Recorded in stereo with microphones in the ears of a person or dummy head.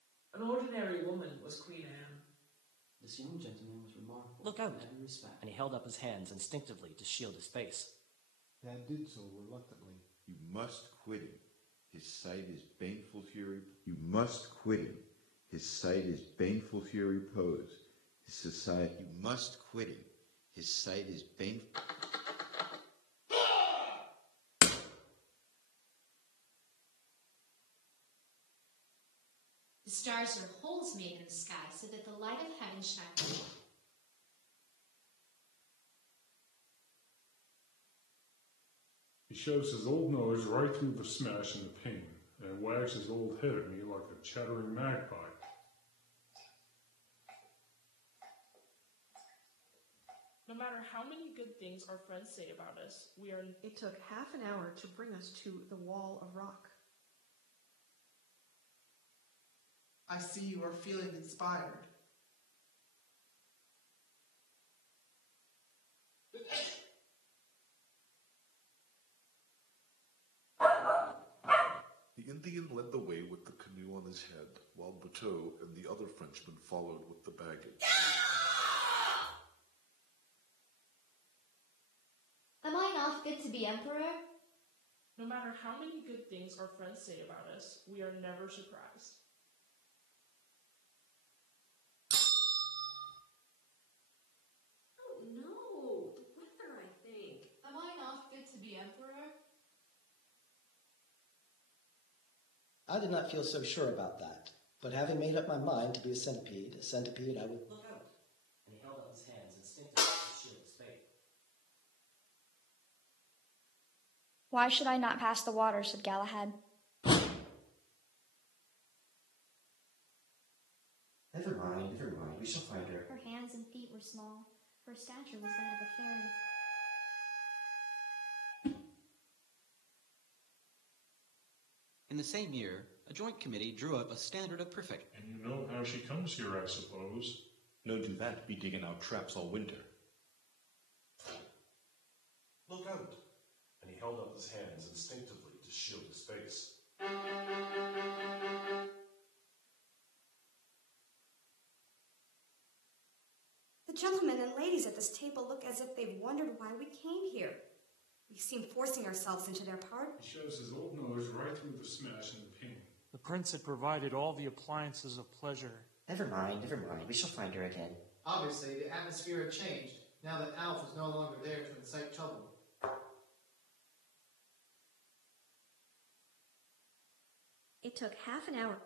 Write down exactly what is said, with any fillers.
An ordinary woman was Queen Anne. This young gentleman was remarkable. Look out! In every respect. And he held up his hands instinctively to shield his face. Dad did so reluctantly. You must quit him. His sight is baneful fury. You must quit him. His sight is baneful fury pose. His society. You must quit him. His sight is baneful. The stars are holes made in the sky so that the light of heaven shines. He shoves his old nose right through the smash in the pane and wags his old head at me like a chattering magpie. No matter how many good things our friends say about us, we are... It took half an hour to bring us to the wall of rock. I see you are feeling inspired. The Indian led the way with the canoe on his head, while Bateau and the other Frenchman followed with the baggage. Am I not fit to be emperor? No matter how many good things our friends say about us, we are never surprised. Oh no, the weather, I think. Am I not fit to be emperor? I did not feel so sure about that, but having made up my mind to be a centipede, a centipede I would... Look out! And he held up his hands instinctively to shield his fate. Why should I not pass the water, said Galahad. Never mind, never mind, we shall find her. Her hands and feet were small. Her stature was that of a fairy. In the same year, a joint committee drew up a standard of perfection. And you know how she comes here, I suppose. Known to that be digging out traps all winter. Look out! And he held up his hands instinctively to shield his face. The gentlemen and ladies at this table look as if they've wondered why we came here. We seem forcing ourselves into their part. He shoves his old nose right through the smash in the pane. The prince had provided all the appliances of pleasure. Never mind, never mind. We shall find her again. Obviously, the atmosphere had changed, now that Alf was no longer there to incite trouble. It took half an hour.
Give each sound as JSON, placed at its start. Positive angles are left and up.
{"t": 0.3, "sound": "a woman speaking", "side_deg": -15, "distance_m": 5.5}
{"t": 3.0, "sound": "a man speaking", "side_deg": -35, "distance_m": 3.0}
{"t": 4.4, "sound": "a man speaking", "side_deg": -25, "distance_m": 0.6}
{"t": 8.6, "sound": "a man speaking", "side_deg": -10, "distance_m": 1.1}
{"t": 10.3, "sound": "a man speaking", "side_deg": -35, "distance_m": 0.9}
{"t": 13.9, "sound": "a man speaking", "side_deg": 60, "distance_m": 0.7}
{"t": 19.0, "sound": "a man speaking", "side_deg": -70, "distance_m": 0.8}
{"t": 21.8, "sound": "a squeak", "side_deg": 20, "distance_m": 0.7}
{"t": 23.3, "sound": "a scream", "side_deg": 50, "distance_m": 3.5}
{"t": 24.6, "sound": "a door slam", "side_deg": 45, "distance_m": 1.1}
{"t": 29.9, "sound": "a woman speaking", "side_deg": -65, "distance_m": 2.5}
{"t": 33.2, "sound": "an explosion", "side_deg": 75, "distance_m": 1.5}
{"t": 39.3, "sound": "a man speaking", "side_deg": 40, "distance_m": 1.4}
{"t": 45.4, "sound": "dripping", "side_deg": -10, "distance_m": 5.0}
{"t": 50.5, "sound": "a woman speaking", "side_deg": 35, "distance_m": 1.3}
{"t": 53.6, "sound": "a woman speaking", "side_deg": -75, "distance_m": 1.0}
{"t": 60.1, "sound": "a woman speaking", "side_deg": 80, "distance_m": 3.0}
{"t": 66.3, "sound": "a sneeze", "side_deg": 20, "distance_m": 5.0}
{"t": 70.6, "sound": "a shout", "side_deg": 5, "distance_m": 0.6}
{"t": 72.2, "sound": "a man speaking", "side_deg": -60, "distance_m": 1.4}
{"t": 77.8, "sound": "a shout", "side_deg": -20, "distance_m": 7.5}
{"t": 82.6, "sound": "a woman speaking", "side_deg": 30, "distance_m": 1.4}
{"t": 85.2, "sound": "a woman speaking", "side_deg": -45, "distance_m": 1.7}
{"t": 92.1, "sound": "a bell", "side_deg": -25, "distance_m": 0.7}
{"t": 95.0, "sound": "a woman speaking", "side_deg": 80, "distance_m": 3.5}
{"t": 97.6, "sound": "a woman speaking", "side_deg": -25, "distance_m": 6.0}
{"t": 102.9, "sound": "a man speaking", "side_deg": 35, "distance_m": 1.7}
{"t": 107.7, "sound": "a man speaking", "side_deg": -55, "distance_m": 3.5}
{"t": 110.0, "sound": "a snare drum", "side_deg": 80, "distance_m": 3.0}
{"t": 114.5, "sound": "a woman speaking", "side_deg": 0, "distance_m": 0.8}
{"t": 117.0, "sound": "a whoosh", "side_deg": 25, "distance_m": 0.8}
{"t": 121.3, "sound": "a man speaking", "side_deg": -25, "distance_m": 6.0}
{"t": 123.1, "sound": "a woman speaking", "side_deg": -10, "distance_m": 1.5}
{"t": 125.4, "sound": "a flute", "side_deg": -65, "distance_m": 1.7}
{"t": 128.6, "sound": "a whoosh", "side_deg": 50, "distance_m": 1.4}
{"t": 132.1, "sound": "a man speaking", "side_deg": -60, "distance_m": 1.0}
{"t": 135.1, "sound": "a man speaking", "side_deg": 0, "distance_m": 6.0}
{"t": 137.8, "sound": "a man speaking", "side_deg": -30, "distance_m": 1.3}
{"t": 141.2, "sound": "a microwave", "side_deg": -60, "distance_m": 5.0}
{"t": 142.7, "sound": "a man speaking", "side_deg": 10, "distance_m": 7.0}
{"t": 147.0, "sound": "a violin", "side_deg": 10, "distance_m": 2.5}
{"t": 153.9, "sound": "a woman speaking", "side_deg": -80, "distance_m": 1.6}
{"t": 160.2, "sound": "a man speaking", "side_deg": 60, "distance_m": 4.5}
{"t": 163.1, "sound": "a man speaking", "side_deg": -20, "distance_m": 0.6}
{"t": 166.1, "sound": "a man speaking", "side_deg": -15, "distance_m": 1.9}
{"t": 168.2, "sound": "a man speaking", "side_deg": -5, "distance_m": 6.5}
{"t": 172.8, "sound": "a thud", "side_deg": 40, "distance_m": 2.5}
{"t": 177.8, "sound": "a woman speaking", "side_deg": -60, "distance_m": 0.7}